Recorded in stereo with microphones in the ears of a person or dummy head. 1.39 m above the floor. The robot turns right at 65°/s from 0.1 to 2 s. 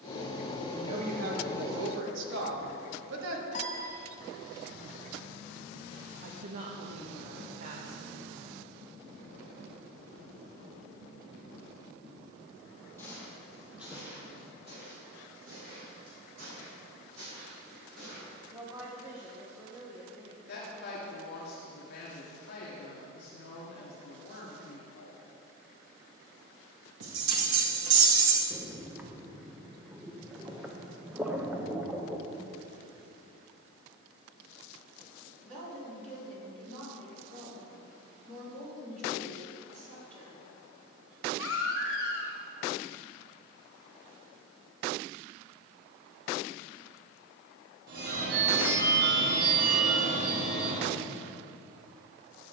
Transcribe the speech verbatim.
You know you have to go over and stop, but then... I could not believe that. Well, my vision is really that type who wants to demand the title is known as the worm people.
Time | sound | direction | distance
0.7 | a woman speaking | 155° right | 1.8 m
3.5 | a piano | 40° left (ahead or behind) | 1.8 m
6.2 | a woman speaking | 50° right (ahead or behind) | 1.0 m
13.0 | footsteps | 10° left (ahead or behind) | 3 m
18.5 | a woman speaking | 15° right (ahead or behind) | 1.1 m
20.5 | a woman speaking | 55° left (ahead or behind) | 3 m
27.0 | a bell | 90° right | 1.7 m
28.5 | a splash | 5° right (ahead or behind) | 0.7 m
35.4 | a woman speaking | 40° right (ahead or behind) | 3.5 m
41.4 | a baby crying | 65° left (ahead or behind) | 1.8 m
47.9 | a phone ringing | 55° right (ahead or behind) | 1.7 m